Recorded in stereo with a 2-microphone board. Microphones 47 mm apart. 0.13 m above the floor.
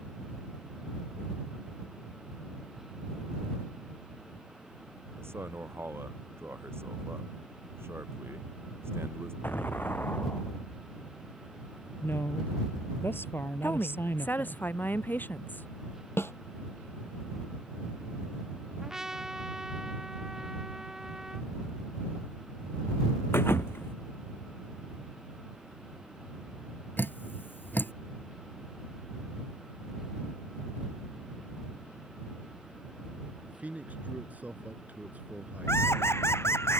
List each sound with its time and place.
5.2 s a man speaking: 60° right (ahead or behind)
9.4 s an explosion: 45° left (ahead or behind)
12.0 s a woman speaking: 55° left (ahead or behind)
13.6 s a woman speaking: 45° left (ahead or behind)
16.2 s a snare drum: 60° left (ahead or behind)
18.8 s a trumpet: 10° right (ahead or behind)
23.3 s a thud: 55° left (ahead or behind)
27.0 s dripping: 45° left (ahead or behind)
33.5 s a man speaking: 35° right (ahead or behind)
35.7 s laughter: 65° left (ahead or behind)